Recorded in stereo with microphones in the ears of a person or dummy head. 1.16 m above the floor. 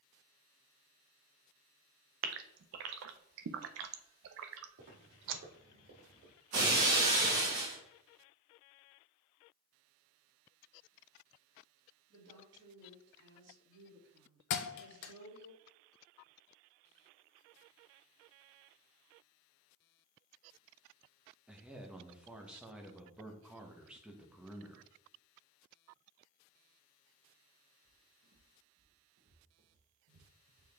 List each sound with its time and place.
2.2 s a gasp: 65° right (ahead or behind), 0.6 m
4.8 s footsteps: 70° right (ahead or behind), 3.5 m; by 6.3 s 60° right (ahead or behind), 3 m
6.5 s breaking glass: 50° right (ahead or behind), 2.5 m
12.1 s a woman speaking: 60° right (ahead or behind), 3 m
14.5 s a thud: 50° left (ahead or behind), 0.6 m
21.5 s a man speaking: 10° right (ahead or behind), 1.0 m
27.9 s footsteps: 70° right (ahead or behind), 3 m; by 30.8 s 45° right (ahead or behind), 1.6 m